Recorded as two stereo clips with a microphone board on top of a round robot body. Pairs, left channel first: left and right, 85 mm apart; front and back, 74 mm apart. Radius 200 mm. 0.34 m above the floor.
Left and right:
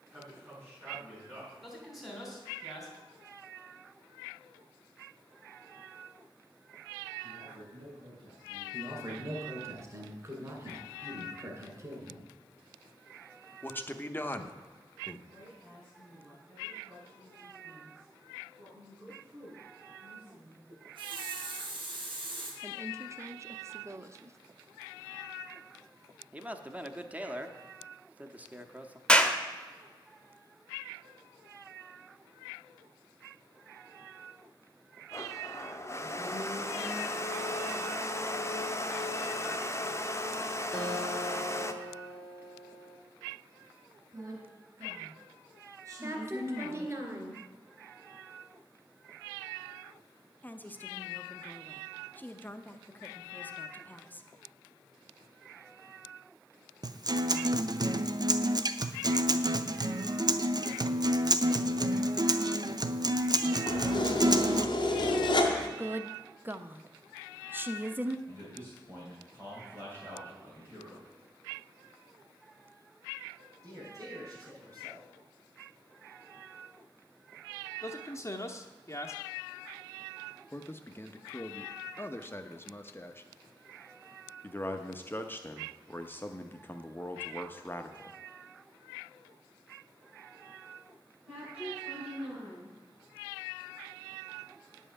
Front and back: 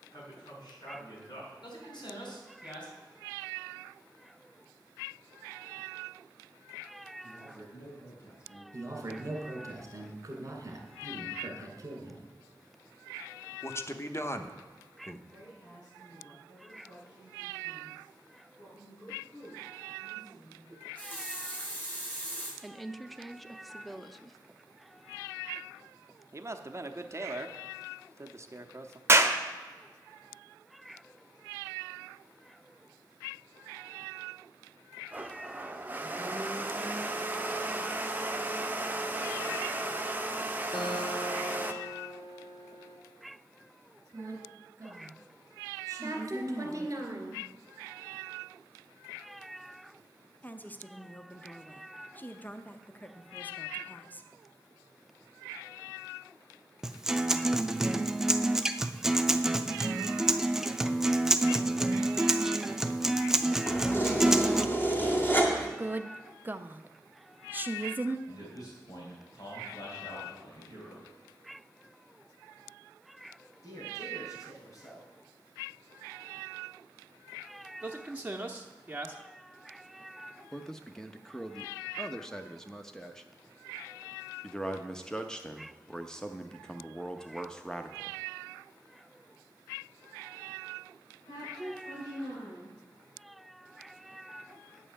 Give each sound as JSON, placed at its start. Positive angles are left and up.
{"t": 0.1, "sound": "a man speaking", "azimuth_deg": -30, "distance_m": 5.5}
{"t": 1.6, "sound": "a man speaking", "azimuth_deg": 0, "distance_m": 3.5}
{"t": 7.2, "sound": "a man speaking", "azimuth_deg": -55, "distance_m": 5.0}
{"t": 8.7, "sound": "a man speaking", "azimuth_deg": -140, "distance_m": 3.0}
{"t": 13.6, "sound": "a man speaking", "azimuth_deg": 35, "distance_m": 1.1}
{"t": 15.3, "sound": "a woman speaking", "azimuth_deg": -40, "distance_m": 4.0}
{"t": 20.7, "sound": "a running tap", "azimuth_deg": -70, "distance_m": 2.5}
{"t": 22.6, "sound": "a woman speaking", "azimuth_deg": -90, "distance_m": 0.9}
{"t": 26.3, "sound": "a man speaking", "azimuth_deg": -155, "distance_m": 1.1}
{"t": 29.1, "sound": "a clap", "azimuth_deg": 160, "distance_m": 1.3}
{"t": 35.1, "sound": "a blender", "azimuth_deg": 125, "distance_m": 1.0}
{"t": 40.7, "sound": "a guitar", "azimuth_deg": -5, "distance_m": 3.5}
{"t": 44.1, "sound": "a woman speaking", "azimuth_deg": -135, "distance_m": 3.5}
{"t": 46.0, "sound": "a woman speaking", "azimuth_deg": -140, "distance_m": 3.0}
{"t": 50.4, "sound": "a woman speaking", "azimuth_deg": 40, "distance_m": 1.0}
{"t": 56.8, "sound": "a guitar", "azimuth_deg": -100, "distance_m": 0.8}
{"t": 63.7, "sound": "keys jangling", "azimuth_deg": 60, "distance_m": 1.8}
{"t": 65.8, "sound": "a woman speaking", "azimuth_deg": -135, "distance_m": 0.9}
{"t": 68.3, "sound": "a man speaking", "azimuth_deg": -35, "distance_m": 3.5}
{"t": 73.6, "sound": "a man speaking", "azimuth_deg": -45, "distance_m": 4.5}
{"t": 77.8, "sound": "a man speaking", "azimuth_deg": 120, "distance_m": 1.1}
{"t": 80.5, "sound": "a man speaking", "azimuth_deg": 75, "distance_m": 0.9}
{"t": 84.4, "sound": "a man speaking", "azimuth_deg": 65, "distance_m": 0.9}
{"t": 91.3, "sound": "a woman speaking", "azimuth_deg": -15, "distance_m": 5.5}